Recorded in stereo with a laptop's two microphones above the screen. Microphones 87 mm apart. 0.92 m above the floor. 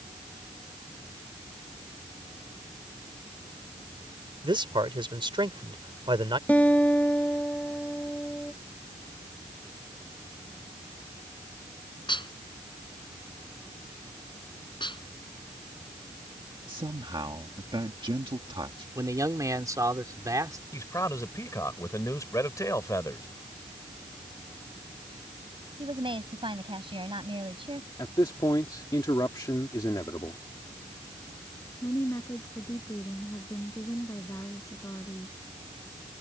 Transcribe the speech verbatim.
This part has been strengthened by the night. Somehow, at that gentle touch, when the young man saw this vast, he's proud as a peacock with a new spread of tail feathers. He was amazed to find the cashier not merely cheerful. At this point, interruption is inevitable. Many methods for deep breathing have been given by various authorities.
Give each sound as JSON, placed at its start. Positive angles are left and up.
{"t": 4.4, "sound": "a man speaking", "side_deg": -70}
{"t": 6.5, "sound": "a guitar", "side_deg": 20}
{"t": 12.1, "sound": "dishes clattering", "side_deg": 65}
{"t": 16.7, "sound": "a man speaking", "side_deg": -70}
{"t": 18.9, "sound": "a man speaking", "side_deg": -45}
{"t": 20.7, "sound": "a man speaking", "side_deg": 40}
{"t": 25.8, "sound": "a woman speaking", "side_deg": -80}
{"t": 28.0, "sound": "a man speaking", "side_deg": 50}
{"t": 31.8, "sound": "a woman speaking", "side_deg": 40}